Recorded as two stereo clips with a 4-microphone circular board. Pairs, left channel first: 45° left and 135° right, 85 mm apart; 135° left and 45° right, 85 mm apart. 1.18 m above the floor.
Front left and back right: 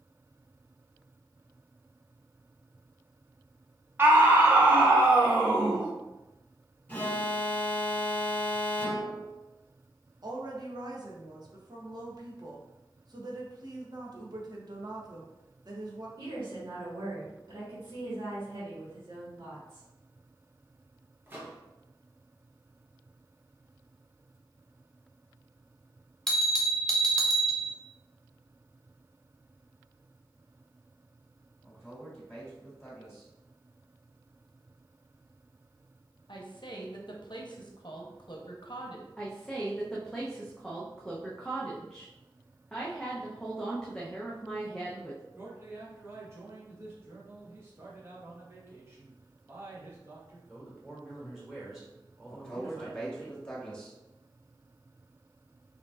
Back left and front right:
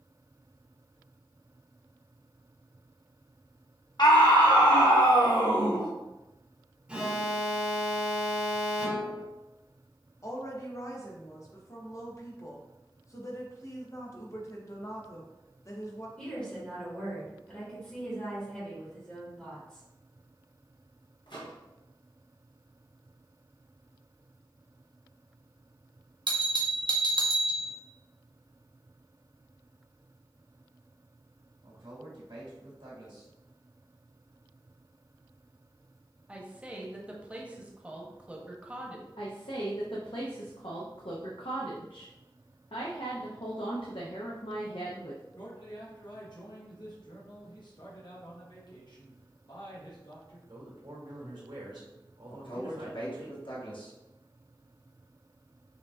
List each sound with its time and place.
4.0 s a scream: 160° left, 1.1 m; by 5.9 s 150° left, 2.5 m
6.9 s an alarm: 15° left, 1.1 m
10.2 s a woman speaking: 175° right, 0.9 m
16.2 s a woman speaking: 150° right, 1.7 m
21.3 s a microwave: 160° left, 1.1 m
26.3 s a bell: 40° right, 0.9 m
31.6 s a man speaking: 50° right, 2 m
36.3 s a woman speaking: 30° left, 0.8 m
39.2 s a woman speaking: 130° left, 0.6 m
45.4 s a man speaking: 165° left, 1.2 m
50.5 s a man speaking: 50° right, 1.9 m
52.3 s a man speaking: 125° left, 1.2 m